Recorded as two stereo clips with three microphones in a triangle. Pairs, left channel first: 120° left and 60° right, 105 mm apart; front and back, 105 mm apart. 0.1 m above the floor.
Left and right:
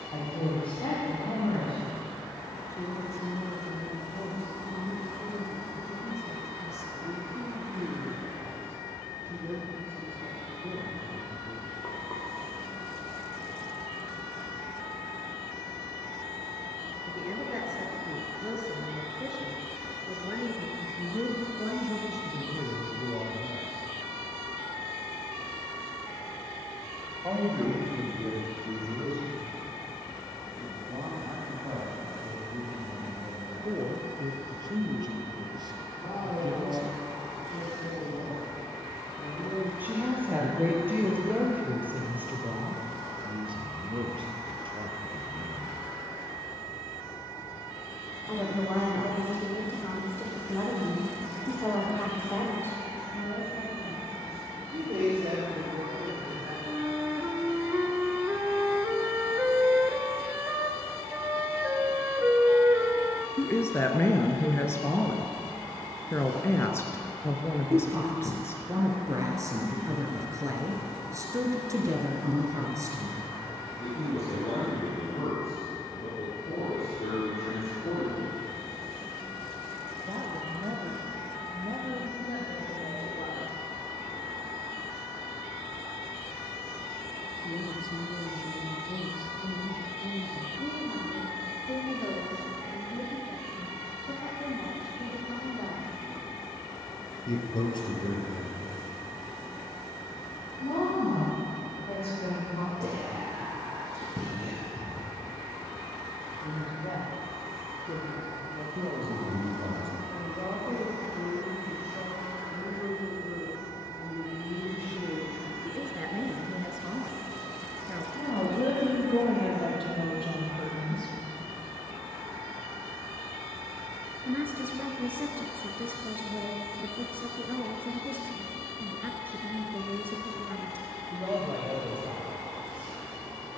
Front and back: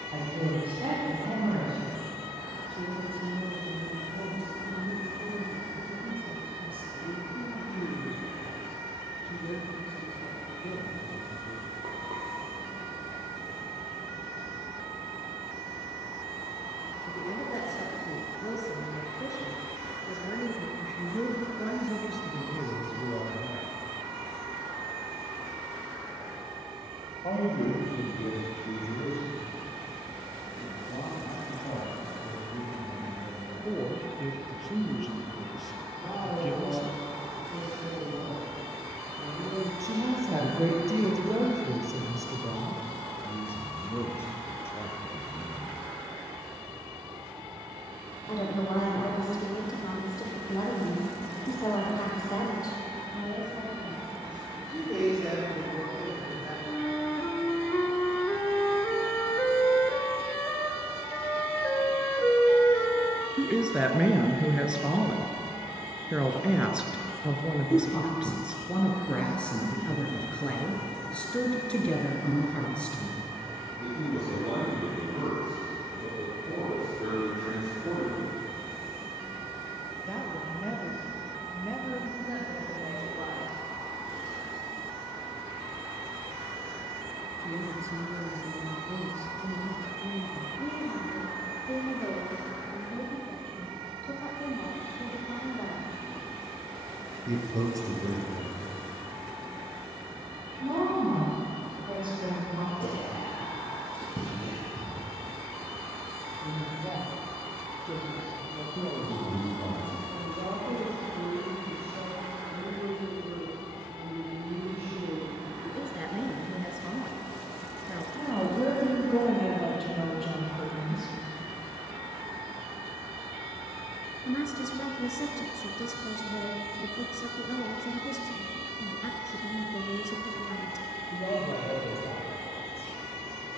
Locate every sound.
0.1 s a man speaking: 150° left, 3.5 m
2.7 s a woman speaking: straight behind, 3.5 m
7.0 s a man speaking: 5° left, 3 m
11.8 s frying: straight behind, 2.5 m
17.1 s a woman speaking: 15° left, 1.6 m
20.8 s a man speaking: 85° left, 1.8 m
27.2 s a man speaking: 5° left, 4.5 m
30.6 s a man speaking: 20° right, 4 m
33.6 s a man speaking: 90° right, 1.8 m
35.9 s a man speaking: 100° left, 6 m
39.8 s a woman speaking: 130° right, 2.5 m
43.2 s a man speaking: 60° right, 1.8 m
48.3 s a woman speaking: 55° left, 3.5 m
53.1 s a woman speaking: 135° left, 4.5 m
54.6 s a man speaking: 90° right, 5 m
56.7 s a flute: 30° right, 0.8 m
63.4 s a woman speaking: 115° left, 1.1 m
67.7 s a woman speaking: 70° right, 1.9 m
73.8 s a man speaking: 130° left, 5.5 m
80.0 s a woman speaking: 80° right, 1.7 m
82.2 s a woman speaking: 125° left, 5 m
87.4 s a woman speaking: 130° left, 1.6 m
90.6 s a woman speaking: 75° left, 3.5 m
97.3 s a man speaking: 135° left, 2 m
100.6 s a woman speaking: 140° left, 5.5 m
102.8 s whispering: 10° right, 2.5 m
106.4 s a woman speaking: 95° left, 2.5 m
108.8 s a man speaking: 75° right, 3.5 m
110.1 s a woman speaking: 170° right, 4 m
115.6 s a woman speaking: 120° right, 1.1 m
118.2 s a woman speaking: 90° left, 3.5 m
124.2 s a woman speaking: 10° right, 1.4 m
131.1 s a man speaking: 15° left, 5 m